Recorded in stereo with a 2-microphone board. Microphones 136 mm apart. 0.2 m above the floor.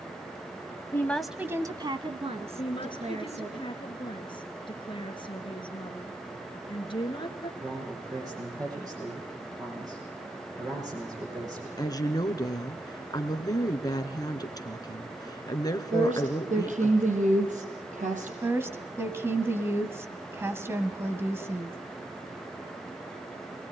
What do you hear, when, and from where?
0.9 s a woman speaking: 20° left (ahead or behind), 1.0 m; by 3.6 s 60° right (ahead or behind), 3.5 m
2.6 s a woman speaking: 40° left (ahead or behind), 3 m
7.6 s a man speaking: 30° right (ahead or behind), 8 m
11.8 s a woman speaking: 30° left (ahead or behind), 2.5 m
15.9 s a woman speaking: 75° right (ahead or behind), 5.5 m
18.4 s a woman speaking: 20° right (ahead or behind), 1.6 m